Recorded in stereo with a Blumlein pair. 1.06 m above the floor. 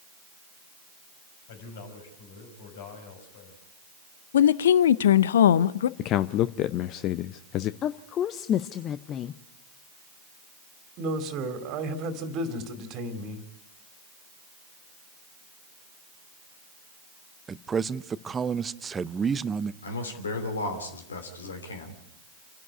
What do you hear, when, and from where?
1.5 s a man speaking: 55° left, 5 m
4.3 s a woman speaking: 60° left, 0.6 m
6.0 s a man speaking: 35° left, 0.5 m
7.8 s a woman speaking: 30° left, 0.6 m
11.0 s a man speaking: 35° right, 2.5 m
17.5 s a man speaking: 20° right, 0.6 m
19.8 s a man speaking: 70° left, 2.5 m